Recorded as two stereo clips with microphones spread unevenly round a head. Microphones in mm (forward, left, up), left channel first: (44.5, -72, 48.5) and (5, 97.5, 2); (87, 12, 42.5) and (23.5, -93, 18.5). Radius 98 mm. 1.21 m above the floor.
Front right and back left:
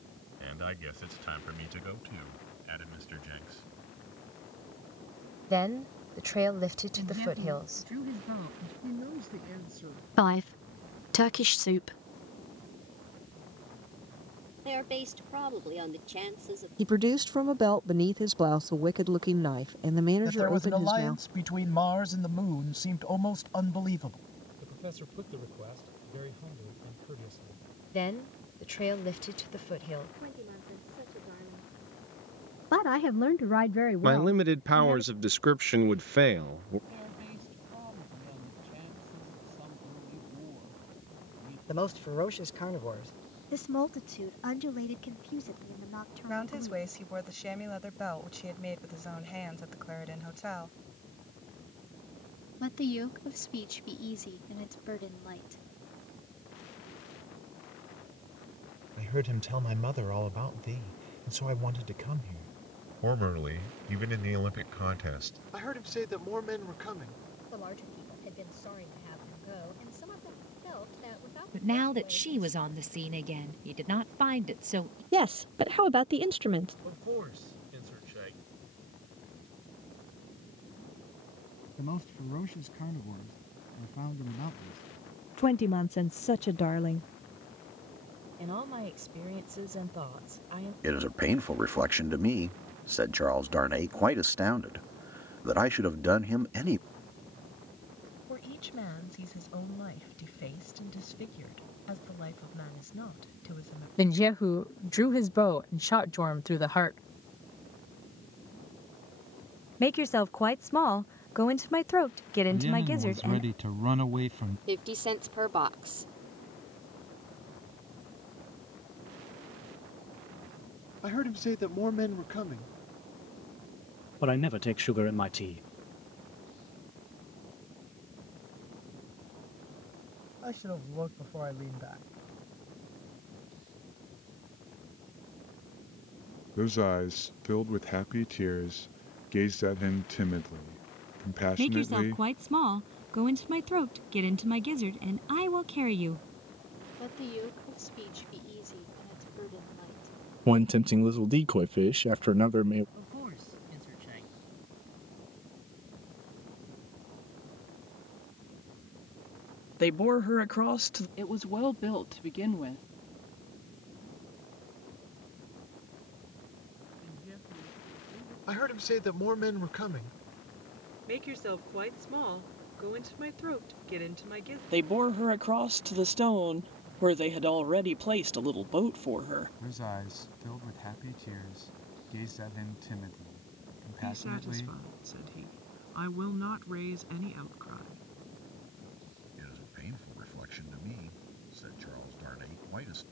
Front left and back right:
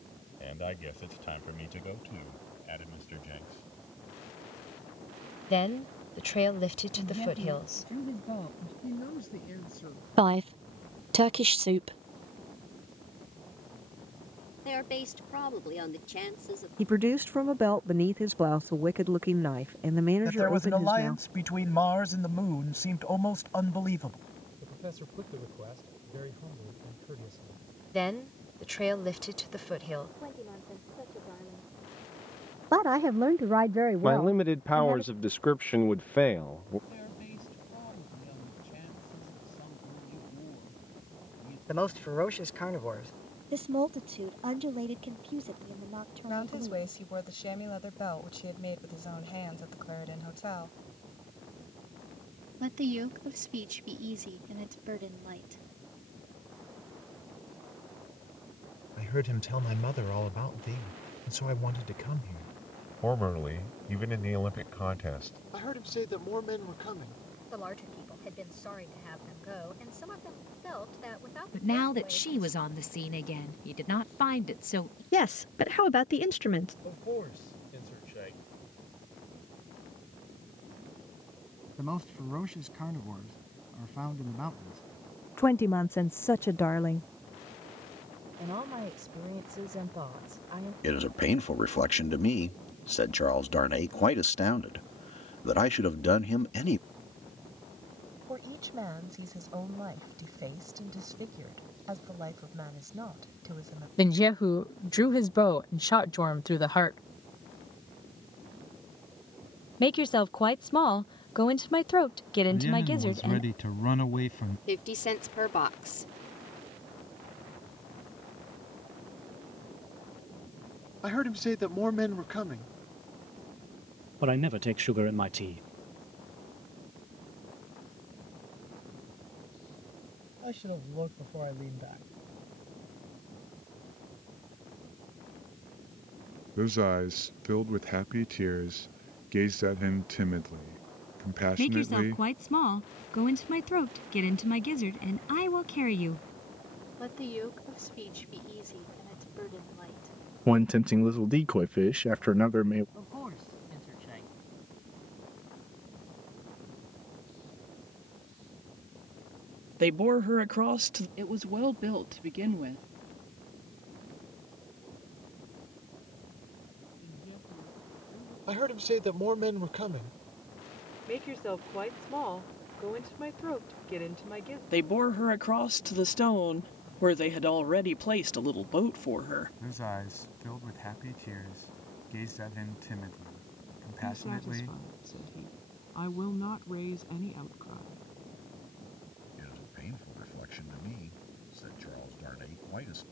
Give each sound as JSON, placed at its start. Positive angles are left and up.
{"t": 0.4, "sound": "a man speaking", "azimuth_deg": 115}
{"t": 5.5, "sound": "a woman speaking", "azimuth_deg": 30}
{"t": 7.0, "sound": "a woman speaking", "azimuth_deg": 120}
{"t": 8.8, "sound": "a woman speaking", "azimuth_deg": 60}
{"t": 10.2, "sound": "a woman speaking", "azimuth_deg": -95}
{"t": 14.7, "sound": "a woman speaking", "azimuth_deg": 50}
{"t": 16.8, "sound": "a woman speaking", "azimuth_deg": 165}
{"t": 20.2, "sound": "a man speaking", "azimuth_deg": -10}
{"t": 24.6, "sound": "a man speaking", "azimuth_deg": 170}
{"t": 27.9, "sound": "a woman speaking", "azimuth_deg": -30}
{"t": 30.2, "sound": "a woman speaking", "azimuth_deg": 145}
{"t": 32.7, "sound": "a woman speaking", "azimuth_deg": -60}
{"t": 34.0, "sound": "a man speaking", "azimuth_deg": 140}
{"t": 36.9, "sound": "a woman speaking", "azimuth_deg": 45}
{"t": 41.7, "sound": "a man speaking", "azimuth_deg": -20}
{"t": 43.5, "sound": "a woman speaking", "azimuth_deg": -85}
{"t": 46.3, "sound": "a woman speaking", "azimuth_deg": 10}
{"t": 52.6, "sound": "a woman speaking", "azimuth_deg": -125}
{"t": 59.0, "sound": "a man speaking", "azimuth_deg": 55}
{"t": 63.0, "sound": "a man speaking", "azimuth_deg": 140}
{"t": 65.5, "sound": "a man speaking", "azimuth_deg": 15}
{"t": 67.5, "sound": "a woman speaking", "azimuth_deg": -25}
{"t": 71.5, "sound": "a woman speaking", "azimuth_deg": 60}
{"t": 75.1, "sound": "a woman speaking", "azimuth_deg": 70}
{"t": 76.8, "sound": "a man speaking", "azimuth_deg": 95}
{"t": 81.8, "sound": "a man speaking", "azimuth_deg": -35}
{"t": 85.4, "sound": "a woman speaking", "azimuth_deg": -20}
{"t": 88.4, "sound": "a woman speaking", "azimuth_deg": 165}
{"t": 90.8, "sound": "a man speaking", "azimuth_deg": 30}
{"t": 98.3, "sound": "a woman speaking", "azimuth_deg": -60}
{"t": 104.0, "sound": "a woman speaking", "azimuth_deg": -5}
{"t": 109.8, "sound": "a woman speaking", "azimuth_deg": 5}
{"t": 112.5, "sound": "a man speaking", "azimuth_deg": 50}
{"t": 114.7, "sound": "a woman speaking", "azimuth_deg": 40}
{"t": 121.0, "sound": "a man speaking", "azimuth_deg": -30}
{"t": 124.2, "sound": "a man speaking", "azimuth_deg": -140}
{"t": 130.4, "sound": "a man speaking", "azimuth_deg": 180}
{"t": 136.6, "sound": "a man speaking", "azimuth_deg": -130}
{"t": 141.6, "sound": "a woman speaking", "azimuth_deg": 45}
{"t": 147.0, "sound": "a woman speaking", "azimuth_deg": -15}
{"t": 150.5, "sound": "a man speaking", "azimuth_deg": 160}
{"t": 152.9, "sound": "a man speaking", "azimuth_deg": 150}
{"t": 159.8, "sound": "a woman speaking", "azimuth_deg": -120}
{"t": 161.2, "sound": "a woman speaking", "azimuth_deg": -140}
{"t": 167.0, "sound": "a woman speaking", "azimuth_deg": 15}
{"t": 168.5, "sound": "a man speaking", "azimuth_deg": -85}
{"t": 171.1, "sound": "a woman speaking", "azimuth_deg": 140}
{"t": 174.7, "sound": "a woman speaking", "azimuth_deg": 45}
{"t": 179.6, "sound": "a man speaking", "azimuth_deg": -10}
{"t": 184.0, "sound": "a woman speaking", "azimuth_deg": 125}
{"t": 189.4, "sound": "a man speaking", "azimuth_deg": 80}